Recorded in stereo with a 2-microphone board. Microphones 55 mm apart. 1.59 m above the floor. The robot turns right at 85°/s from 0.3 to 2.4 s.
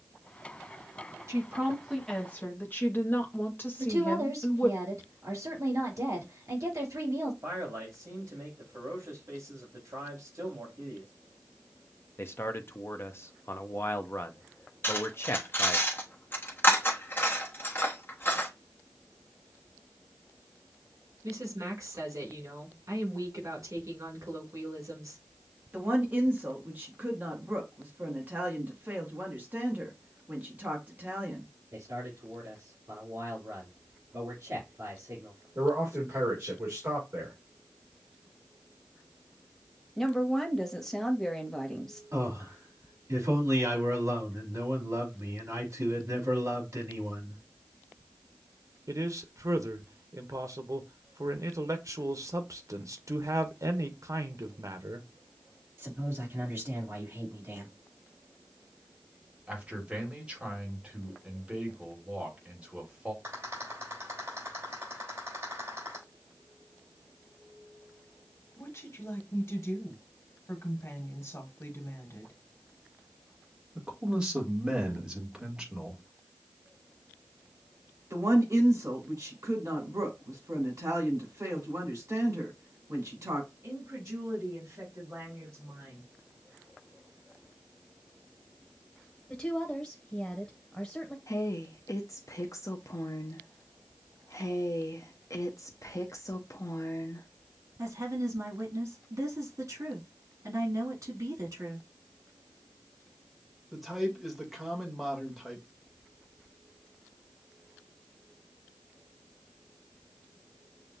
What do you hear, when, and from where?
1.3 s a woman speaking: 60° right, 1.0 m; by 4.8 s 35° left, 1.0 m
3.8 s a woman speaking: 70° right (ahead or behind), 3.5 m
7.4 s a man speaking: 70° right (ahead or behind), 4.5 m
12.2 s a man speaking: 50° left (ahead or behind), 0.6 m
14.8 s cutlery clinking: 40° left (ahead or behind), 1.1 m
21.2 s a woman speaking: 70° right (ahead or behind), 2.5 m
25.7 s a woman speaking: 35° right (ahead or behind), 1.5 m
31.7 s a man speaking: 70° right (ahead or behind), 3.5 m
35.5 s a man speaking: 55° right (ahead or behind), 2.5 m
40.0 s a woman speaking: 5° left (ahead or behind), 1.1 m
42.1 s a man speaking: 65° right (ahead or behind), 3.5 m
48.9 s a man speaking: 75° right (ahead or behind), 0.9 m
55.8 s a man speaking: 45° right (ahead or behind), 2.5 m
59.5 s a man speaking: 20° right (ahead or behind), 2 m
63.2 s a rattle: 45° right (ahead or behind), 4 m
68.6 s a woman speaking: 55° left (ahead or behind), 1.5 m
73.8 s a man speaking: 15° right (ahead or behind), 1.6 m
78.1 s a woman speaking: 60° right (ahead or behind), 4.5 m
83.6 s a woman speaking: 65° right (ahead or behind), 3 m
89.3 s a woman speaking: 15° left (ahead or behind), 0.7 m
91.3 s a woman speaking: 75° left (ahead or behind), 0.6 m
97.8 s a woman speaking: 70° right (ahead or behind), 2.5 m
103.7 s a man speaking: centre (ahead or behind), 1.6 m